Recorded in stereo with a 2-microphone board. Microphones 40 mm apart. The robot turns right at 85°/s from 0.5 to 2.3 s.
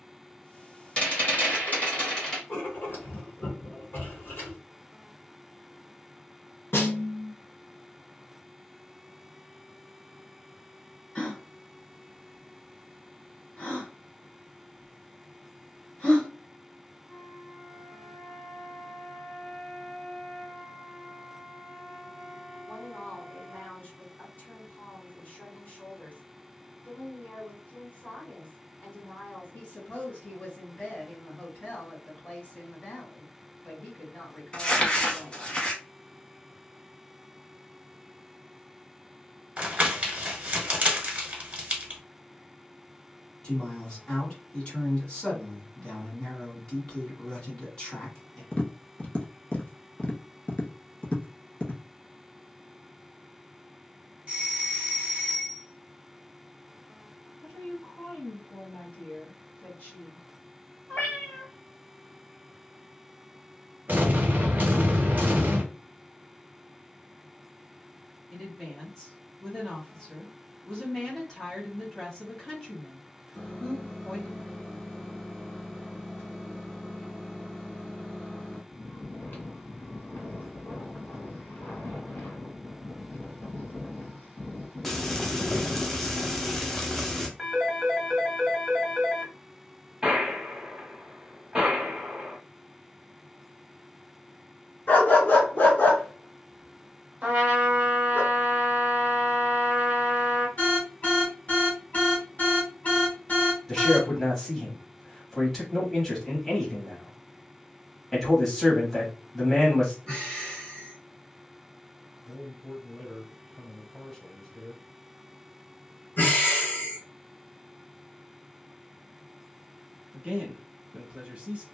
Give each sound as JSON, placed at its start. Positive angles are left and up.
{"t": 1.0, "sound": "a rattle", "azimuth_deg": 45, "distance_m": 1.8}
{"t": 2.5, "sound": "writing", "side_deg": 55, "distance_m": 1.6}
{"t": 6.7, "sound": "a snare drum", "side_deg": 80, "distance_m": 0.8}
{"t": 11.2, "sound": "a gasp", "side_deg": 35, "distance_m": 1.7}
{"t": 17.1, "sound": "a flute", "side_deg": 30, "distance_m": 2.0}
{"t": 22.6, "sound": "a woman speaking", "side_deg": 40, "distance_m": 2.0}
{"t": 29.5, "sound": "a woman speaking", "side_deg": 30, "distance_m": 1.7}
{"t": 34.5, "sound": "crumpling", "side_deg": 25, "distance_m": 0.9}
{"t": 39.6, "sound": "crumpling", "side_deg": -30, "distance_m": 1.0}
{"t": 43.4, "sound": "a man speaking", "side_deg": 25, "distance_m": 1.7}
{"t": 48.5, "sound": "tapping", "side_deg": 35, "distance_m": 0.7}
{"t": 54.3, "sound": "a doorbell", "side_deg": -25, "distance_m": 1.7}
{"t": 57.4, "sound": "a woman speaking", "side_deg": 40, "distance_m": 1.7}
{"t": 60.9, "sound": "a cat meowing", "side_deg": 55, "distance_m": 1.2}
{"t": 63.9, "sound": "an explosion", "side_deg": -50, "distance_m": 1.0}
{"t": 68.3, "sound": "a woman speaking", "side_deg": 15, "distance_m": 1.2}
{"t": 73.3, "sound": "a microwave", "side_deg": 35, "distance_m": 1.4}
{"t": 78.7, "sound": "snoring", "side_deg": 50, "distance_m": 2.0}
{"t": 84.8, "sound": "frying", "side_deg": 10, "distance_m": 0.6}
{"t": 87.4, "sound": "a phone ringing", "side_deg": -10, "distance_m": 0.9}
{"t": 90.0, "sound": "a gunshot", "side_deg": -10, "distance_m": 1.2}
{"t": 94.9, "sound": "a dog barking", "side_deg": 45, "distance_m": 1.0}
{"t": 97.2, "sound": "a trumpet", "side_deg": -30, "distance_m": 1.2}
{"t": 100.6, "sound": "an alarm", "side_deg": 40, "distance_m": 1.4}
{"t": 103.7, "sound": "a man speaking", "side_deg": 5, "distance_m": 1.1}
{"t": 110.1, "sound": "breathing", "side_deg": 25, "distance_m": 1.4}
{"t": 112.2, "sound": "a man speaking", "side_deg": 10, "distance_m": 1.1}
{"t": 116.2, "sound": "breathing", "side_deg": 50, "distance_m": 1.1}
{"t": 120.1, "sound": "a man speaking", "side_deg": -30, "distance_m": 1.1}